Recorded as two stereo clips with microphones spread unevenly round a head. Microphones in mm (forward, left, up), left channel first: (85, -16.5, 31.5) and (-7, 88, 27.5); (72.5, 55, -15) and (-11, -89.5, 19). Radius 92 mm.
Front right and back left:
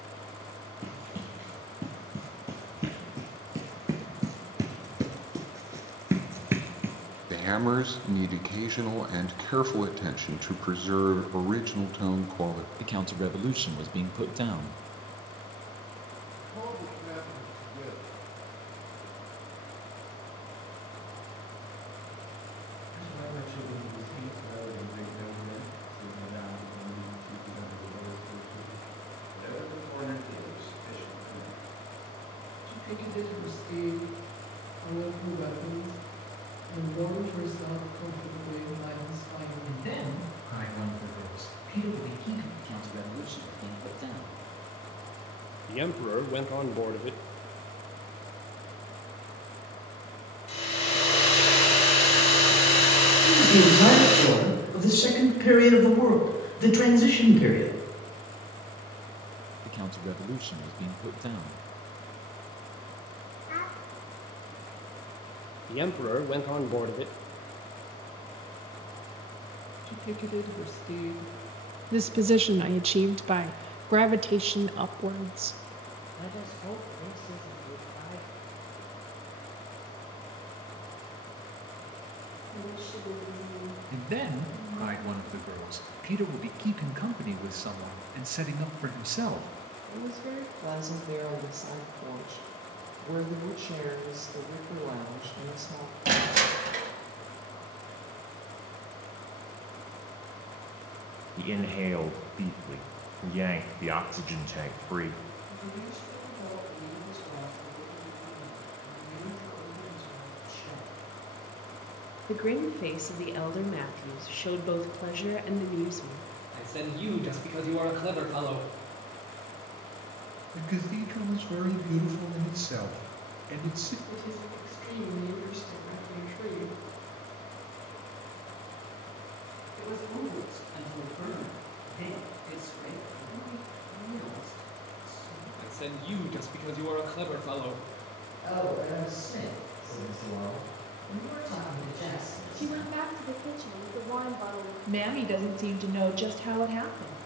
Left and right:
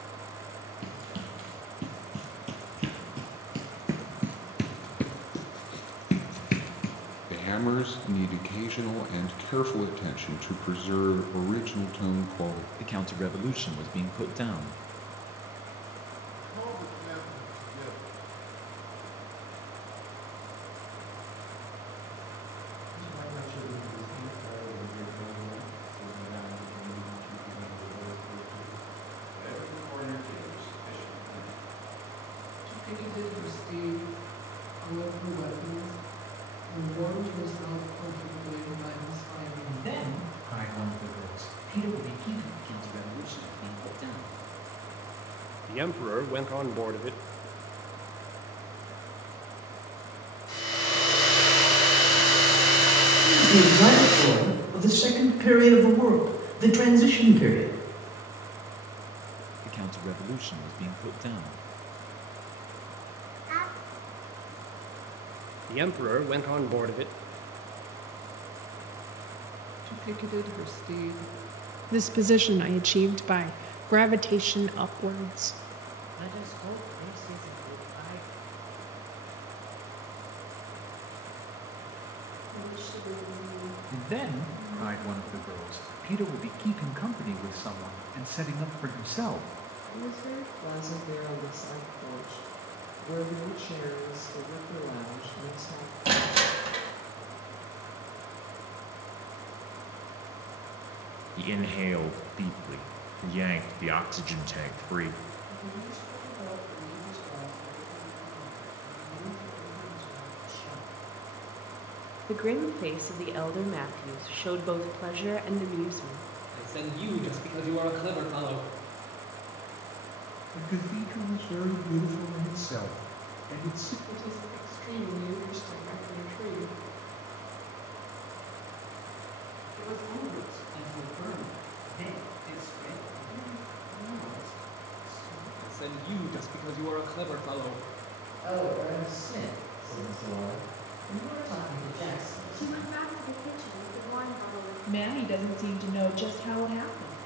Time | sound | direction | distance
0.8 | running footsteps | 150° right | 2.5 m
7.3 | a man speaking | 85° left | 1.0 m
12.8 | a man speaking | 125° left | 0.6 m
16.4 | a man speaking | 155° right | 2.5 m
22.9 | a man speaking | 50° right | 6 m
29.3 | a man speaking | 45° right | 7.5 m
32.7 | a woman speaking | 30° right | 8 m
39.6 | a man speaking | 45° right | 6 m
42.6 | a man speaking | 165° right | 2.5 m
45.7 | a man speaking | 30° right | 0.8 m
50.5 | a hair dryer | 10° right | 5 m
53.2 | a man speaking | 45° right | 5 m
59.6 | a man speaking | 175° right | 0.5 m
63.5 | a child speaking | 100° right | 0.7 m
65.7 | a man speaking | 100° right | 0.7 m
69.9 | a woman speaking | 95° right | 1.2 m
71.9 | a woman speaking | 175° right | 0.5 m
76.2 | a man speaking | 110° right | 1.1 m
82.5 | a woman speaking | 115° right | 3.5 m
83.9 | a man speaking | 155° left | 1.2 m
89.9 | a woman speaking | 105° left | 1.4 m
96.0 | crushing | 175° left | 1.3 m
101.4 | a man speaking | 155° right | 1.0 m
105.5 | a woman speaking | 50° right | 5 m
112.3 | a woman speaking | 35° right | 1.3 m
116.5 | a man speaking | straight behind | 2.5 m
120.5 | a man speaking | 135° left | 1.9 m
124.1 | a woman speaking | 50° right | 3.5 m
129.8 | a man speaking | 40° right | 9 m
135.6 | a man speaking | 5° right | 1.7 m
138.4 | a man speaking | 45° right | 5.5 m
142.6 | a woman speaking | 95° left | 1.9 m
144.9 | a woman speaking | 110° left | 2 m